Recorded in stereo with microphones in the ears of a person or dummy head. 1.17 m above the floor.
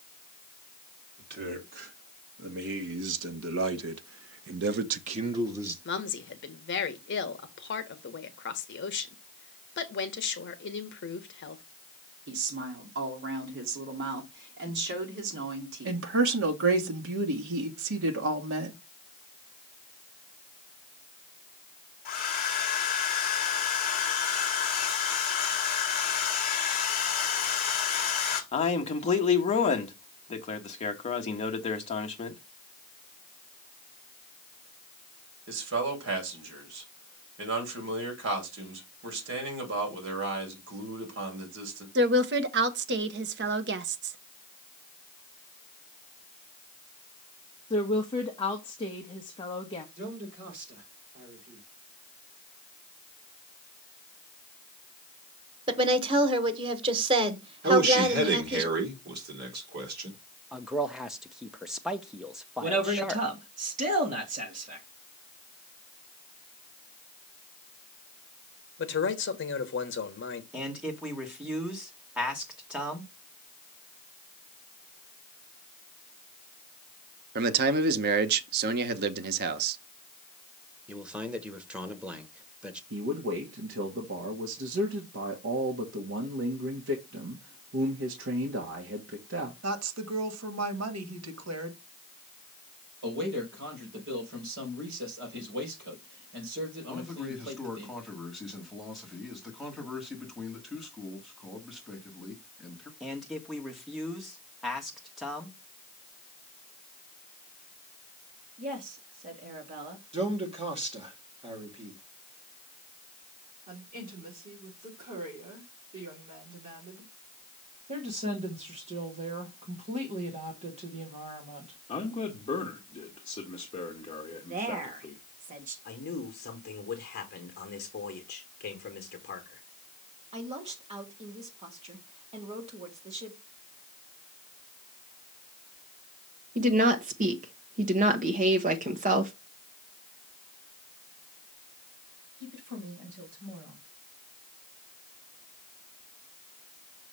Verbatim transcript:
Dick, amazed and delighted, endeavored to kindle the... Mumsy had been very ill a part of the way across the ocean, but went ashore in improved health. He smiled all around his little mouth and showed his knowing teeth. In personal grace and beauty, he exceeded all men. I am completely ruined, declared the Scarecrow as he noted their astonishment. His fellow passengers, in unfamiliar costumes, were standing about with their eyes glued upon the distant... Sir Wilfrid outstayed his fellow guests. Sir Wilfrid outstayed his fellow guests. Dom de Costa, I repeat. But when I tell her what you have just said, how, how is glad she heading, Harry? Was the next question. A girl has to keep her spike heels fine. Went over sharp. In a tub. Still not satisfactory. But to write something out of one's own mind... And if we refuse? Asked Tom. From the time of his marriage, Sonia had lived in his house. You will find that you have drawn a blank, but... He would wait until the bar was deserted by all but the one lingering victim whom his trained eye had picked out. That's the girl for my money, he declared. A waiter conjured the bill from some recess of his waistcoat and served it on a clean plate. One of the great historic controversies in philosophy is the controversy between the two schools called respectively empirical. And if we refuse? Asked Tom. Yes, said Arabella. Dom de Costa, I repeat. An intimacy with the courier, the young man demanded. Their descendants are still there, completely adapted to the environment. I'm glad Bernard did, said Miss Berengaria emphatically. Said she. I knew something would happen on this voyage, came from Mister Parker. I launched out in this posture and rowed towards the ship. He did not speak. He did not behave like himself. Keep it for me until tomorrow.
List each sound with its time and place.
1.2 s a man speaking: 45° right (ahead or behind), 2.5 m; by 5.8 s 15° right (ahead or behind), 0.8 m
5.8 s a woman speaking: 55° left (ahead or behind), 1.2 m
12.3 s a woman speaking: 50° right (ahead or behind), 2.5 m
15.8 s a woman speaking: 60° right (ahead or behind), 1.5 m
22.1 s a hair dryer: 50° left (ahead or behind), 1.4 m
28.5 s a man speaking: 40° left (ahead or behind), 1.2 m
35.5 s a man speaking: 55° right (ahead or behind), 2.5 m
42.0 s a woman speaking: 50° right (ahead or behind), 0.9 m
47.7 s a woman speaking: 25° left (ahead or behind), 1.0 m
50.0 s a man speaking: 35° right (ahead or behind), 4.5 m
55.7 s a woman speaking: 35° right (ahead or behind), 1.2 m
57.6 s a man speaking: 45° right (ahead or behind), 3 m
60.5 s a man speaking: centre (ahead or behind), 0.7 m
62.6 s a man speaking: 30° right (ahead or behind), 2.5 m
68.8 s a man speaking: 55° left (ahead or behind), 1.2 m
70.5 s a man speaking: centre (ahead or behind), 1.8 m
77.3 s a man speaking: 55° right (ahead or behind), 1.0 m
80.9 s a man speaking: 10° right (ahead or behind), 0.9 m
82.9 s a man speaking: 55° right (ahead or behind), 1.4 m
89.6 s a woman speaking: 75° right (ahead or behind), 1.8 m
93.0 s a man speaking: 55° right (ahead or behind), 4.5 m
96.9 s a man speaking: 5° left (ahead or behind), 2.0 m
103.0 s a man speaking: centre (ahead or behind), 1.5 m
108.6 s a woman speaking: 35° right (ahead or behind), 3 m
110.1 s a man speaking: 25° right (ahead or behind), 2 m
113.7 s a woman speaking: 35° right (ahead or behind), 4 m
117.9 s a woman speaking: 25° right (ahead or behind), 1.5 m
121.9 s a man speaking: 30° left (ahead or behind), 1.3 m
124.5 s a woman speaking: 35° right (ahead or behind), 1.6 m
125.8 s a man speaking: 50° left (ahead or behind), 1.3 m
130.3 s a woman speaking: 25° right (ahead or behind), 2 m
136.6 s a woman speaking: 30° right (ahead or behind), 1.3 m
142.4 s a woman speaking: 55° right (ahead or behind), 4 m